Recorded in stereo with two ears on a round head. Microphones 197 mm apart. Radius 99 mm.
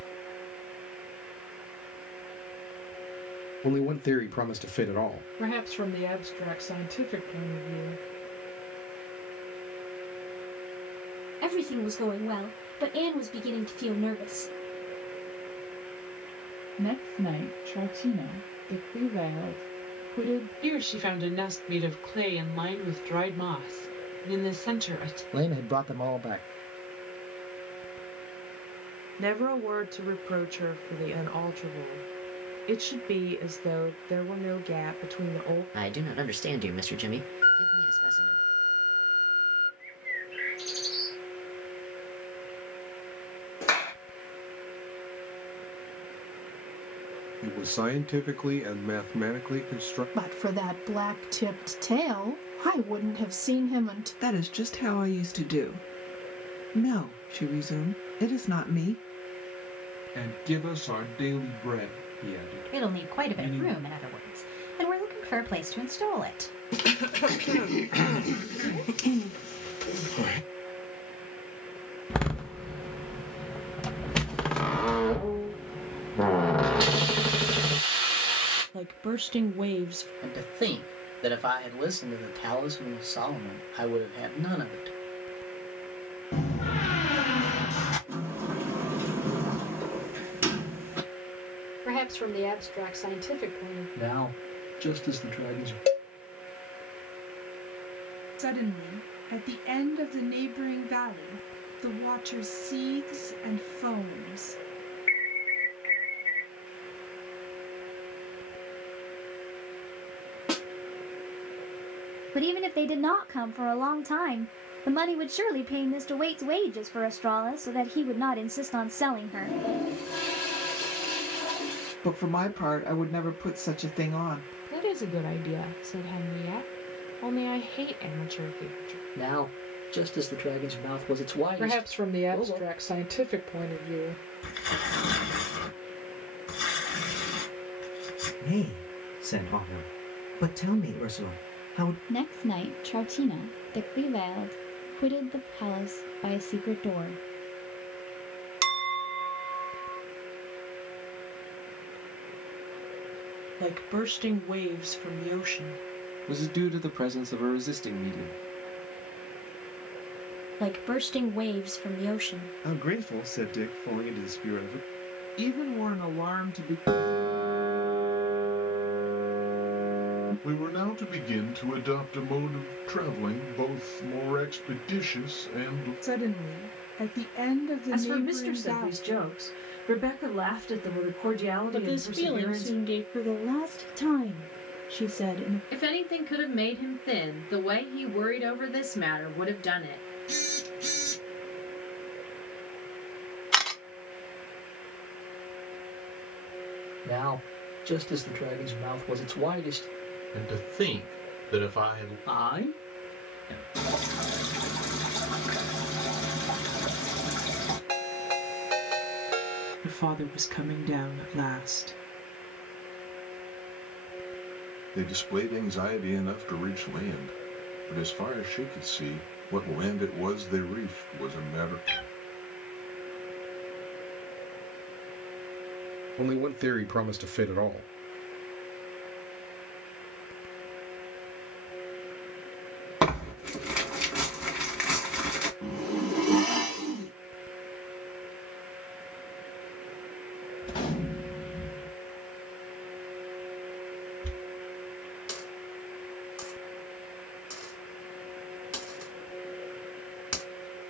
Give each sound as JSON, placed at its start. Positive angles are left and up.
{"t": 3.6, "sound": "a man speaking", "side_deg": 40, "distance_m": 0.6}
{"t": 5.4, "sound": "a woman speaking", "side_deg": 30, "distance_m": 1.3}
{"t": 11.4, "sound": "a woman speaking", "side_deg": -25, "distance_m": 1.3}
{"t": 16.8, "sound": "a woman speaking", "side_deg": -15, "distance_m": 1.1}
{"t": 20.6, "sound": "a woman speaking", "side_deg": -25, "distance_m": 2.0}
{"t": 25.3, "sound": "a man speaking", "side_deg": -20, "distance_m": 0.5}
{"t": 29.2, "sound": "a woman speaking", "side_deg": -50, "distance_m": 0.7}
{"t": 35.7, "sound": "a man speaking", "side_deg": -40, "distance_m": 0.8}
{"t": 37.4, "sound": "a flute", "side_deg": 40, "distance_m": 0.5}
{"t": 39.8, "sound": "a bird", "side_deg": 0, "distance_m": 1.1}
{"t": 43.6, "sound": "a clap", "side_deg": 15, "distance_m": 1.2}
{"t": 47.4, "sound": "a man speaking", "side_deg": -10, "distance_m": 0.6}
{"t": 50.1, "sound": "a woman speaking", "side_deg": -20, "distance_m": 0.7}
{"t": 54.2, "sound": "a woman speaking", "side_deg": 40, "distance_m": 0.9}
{"t": 60.1, "sound": "a woman speaking", "side_deg": 15, "distance_m": 1.9}
{"t": 62.7, "sound": "a woman speaking", "side_deg": -10, "distance_m": 1.0}
{"t": 66.7, "sound": "throat clearing", "side_deg": 35, "distance_m": 0.5}
{"t": 72.1, "sound": "a door slam", "side_deg": 5, "distance_m": 0.5}
{"t": 76.8, "sound": "a hiss", "side_deg": -25, "distance_m": 1.1}
{"t": 78.7, "sound": "a woman speaking", "side_deg": -25, "distance_m": 0.5}
{"t": 80.2, "sound": "a man speaking", "side_deg": -20, "distance_m": 2.0}
{"t": 86.3, "sound": "a door slam", "side_deg": 35, "distance_m": 0.8}
{"t": 88.1, "sound": "a sliding door", "side_deg": -10, "distance_m": 0.6}
{"t": 91.8, "sound": "a woman speaking", "side_deg": -5, "distance_m": 2.5}
{"t": 94.0, "sound": "a man speaking", "side_deg": 40, "distance_m": 1.4}
{"t": 95.9, "sound": "a cowbell", "side_deg": 30, "distance_m": 1.0}
{"t": 98.4, "sound": "a woman speaking", "side_deg": -55, "distance_m": 1.1}
{"t": 105.1, "sound": "an alarm", "side_deg": 15, "distance_m": 1.8}
{"t": 110.5, "sound": "a snare drum", "side_deg": 0, "distance_m": 1.6}
{"t": 112.3, "sound": "a woman speaking", "side_deg": -10, "distance_m": 0.5}
{"t": 119.3, "sound": "a toilet flushing", "side_deg": 10, "distance_m": 2.0}
{"t": 122.0, "sound": "a woman speaking", "side_deg": 20, "distance_m": 1.1}
{"t": 124.7, "sound": "a woman speaking", "side_deg": 20, "distance_m": 0.7}
{"t": 129.2, "sound": "a man speaking", "side_deg": 25, "distance_m": 1.4}
{"t": 131.6, "sound": "a woman speaking", "side_deg": -20, "distance_m": 0.8}
{"t": 134.4, "sound": "tearing paper", "side_deg": 60, "distance_m": 1.2}
{"t": 138.4, "sound": "a man speaking", "side_deg": 45, "distance_m": 0.9}
{"t": 142.1, "sound": "a woman speaking", "side_deg": 30, "distance_m": 0.5}
{"t": 148.6, "sound": "a clink", "side_deg": -70, "distance_m": 0.8}
{"t": 153.6, "sound": "a woman speaking", "side_deg": -40, "distance_m": 1.3}
{"t": 156.3, "sound": "a man speaking", "side_deg": -20, "distance_m": 0.9}
{"t": 160.6, "sound": "a woman speaking", "side_deg": -5, "distance_m": 1.3}
{"t": 162.6, "sound": "a man speaking", "side_deg": 45, "distance_m": 0.7}
{"t": 165.4, "sound": "a woman speaking", "side_deg": 25, "distance_m": 1.0}
{"t": 166.9, "sound": "a piano", "side_deg": -20, "distance_m": 0.6}
{"t": 170.4, "sound": "a man speaking", "side_deg": 20, "distance_m": 1.5}
{"t": 176.0, "sound": "a woman speaking", "side_deg": 15, "distance_m": 0.9}
{"t": 177.9, "sound": "a woman speaking", "side_deg": -15, "distance_m": 1.8}
{"t": 181.7, "sound": "a woman speaking", "side_deg": 20, "distance_m": 0.9}
{"t": 183.1, "sound": "a woman speaking", "side_deg": 5, "distance_m": 1.3}
{"t": 185.7, "sound": "a woman speaking", "side_deg": 50, "distance_m": 1.0}
{"t": 190.3, "sound": "a phone buzzing", "side_deg": -35, "distance_m": 2.0}
{"t": 193.5, "sound": "a camera shutter", "side_deg": 0, "distance_m": 1.0}
{"t": 197.1, "sound": "a man speaking", "side_deg": -25, "distance_m": 2.0}
{"t": 200.3, "sound": "a man speaking", "side_deg": -30, "distance_m": 2.5}
{"t": 202.3, "sound": "a man speaking", "side_deg": 50, "distance_m": 1.0}
{"t": 203.8, "sound": "dripping", "side_deg": 10, "distance_m": 2.0}
{"t": 207.9, "sound": "a ringtone", "side_deg": -50, "distance_m": 1.4}
{"t": 209.8, "sound": "a woman speaking", "side_deg": -55, "distance_m": 1.0}
{"t": 214.9, "sound": "a man speaking", "side_deg": -25, "distance_m": 1.9}
{"t": 221.9, "sound": "a cat meowing", "side_deg": 55, "distance_m": 1.2}
{"t": 226.2, "sound": "a man speaking", "side_deg": -50, "distance_m": 0.7}
{"t": 233.0, "sound": "tearing paper", "side_deg": -5, "distance_m": 1.7}
{"t": 235.6, "sound": "a zipper", "side_deg": -5, "distance_m": 2.0}
{"t": 240.6, "sound": "a gunshot", "side_deg": 25, "distance_m": 0.8}
{"t": 244.2, "sound": "a dropped coin", "side_deg": 5, "distance_m": 2.5}